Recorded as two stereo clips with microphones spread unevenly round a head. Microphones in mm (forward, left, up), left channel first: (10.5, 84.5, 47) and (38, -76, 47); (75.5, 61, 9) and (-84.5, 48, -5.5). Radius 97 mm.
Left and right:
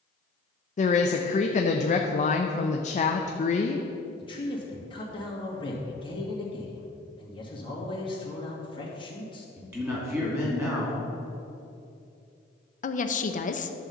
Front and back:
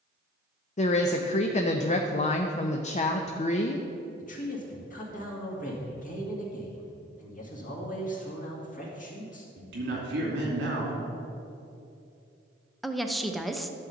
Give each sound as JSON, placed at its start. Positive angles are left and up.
{"t": 0.8, "sound": "a woman speaking", "azimuth_deg": 55, "distance_m": 0.6}
{"t": 4.2, "sound": "a man speaking", "azimuth_deg": 40, "distance_m": 2.5}
{"t": 9.6, "sound": "a man speaking", "azimuth_deg": -155, "distance_m": 2.5}
{"t": 12.8, "sound": "a woman speaking", "azimuth_deg": 100, "distance_m": 0.7}